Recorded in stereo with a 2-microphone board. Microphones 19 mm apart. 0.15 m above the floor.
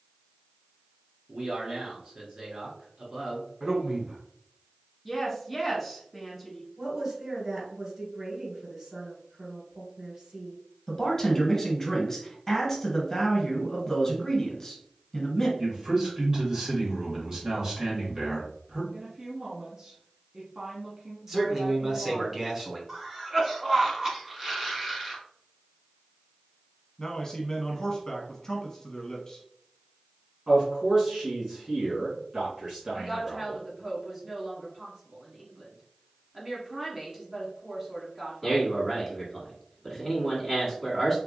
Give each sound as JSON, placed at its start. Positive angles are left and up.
{"t": 1.3, "sound": "a man speaking", "side_deg": -50, "distance_m": 1.9}
{"t": 3.6, "sound": "a man speaking", "side_deg": -30, "distance_m": 1.3}
{"t": 5.0, "sound": "a woman speaking", "side_deg": -5, "distance_m": 1.2}
{"t": 6.8, "sound": "a woman speaking", "side_deg": -35, "distance_m": 2.0}
{"t": 10.9, "sound": "a man speaking", "side_deg": 20, "distance_m": 1.1}
{"t": 15.6, "sound": "a man speaking", "side_deg": -35, "distance_m": 2.0}
{"t": 18.9, "sound": "a woman speaking", "side_deg": -30, "distance_m": 1.1}
{"t": 21.3, "sound": "a man speaking", "side_deg": -15, "distance_m": 1.2}
{"t": 22.9, "sound": "a cough", "side_deg": -20, "distance_m": 1.1}
{"t": 27.0, "sound": "a man speaking", "side_deg": 30, "distance_m": 1.2}
{"t": 30.5, "sound": "a man speaking", "side_deg": -35, "distance_m": 1.7}
{"t": 32.9, "sound": "a woman speaking", "side_deg": -20, "distance_m": 1.2}
{"t": 38.4, "sound": "a man speaking", "side_deg": -5, "distance_m": 1.8}